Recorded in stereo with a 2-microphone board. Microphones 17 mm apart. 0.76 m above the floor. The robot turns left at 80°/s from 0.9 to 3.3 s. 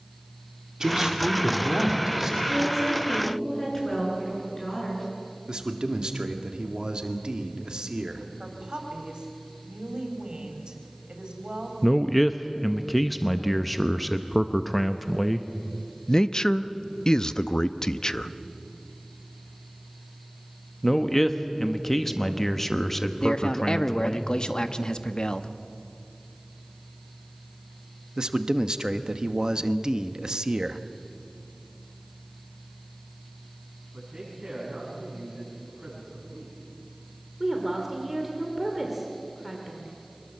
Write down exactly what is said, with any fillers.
Just look at that. Yes, the king, who had twelve beautiful daughters. This would demonstrate that he was indeed a seer. For puppies, newly weaned, it is well. No if in the case, my dear sir, said Perker triumphantly. Nature is the great teacher. No if in the case, my dear sir, said Perker triumphantly. They are found everywhere that glacial action has prevailed. This would demonstrate that he was indeed a seer. But take care not to use it in the presence of me. We have lost a year to no purpose, cried Dorothy.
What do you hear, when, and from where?
0.8 s a man speaking: 40° right, 2.5 m; by 2.4 s 160° right, 2.5 m
2.5 s a woman speaking: 145° right, 9 m; by 5.0 s 150° left, 9 m
5.5 s a man speaking: 50° right (ahead or behind), 2 m
8.4 s a woman speaking: 65° right (ahead or behind), 4 m
11.8 s a man speaking: 5° left (ahead or behind), 0.7 m
16.1 s a man speaking: 45° left (ahead or behind), 0.6 m
20.8 s a man speaking: 20° left (ahead or behind), 1.1 m
23.2 s a man speaking: 55° left (ahead or behind), 0.9 m
28.2 s a man speaking: 45° right (ahead or behind), 0.9 m
33.9 s a man speaking: 50° right (ahead or behind), 7 m
37.4 s a woman speaking: 10° right (ahead or behind), 2.5 m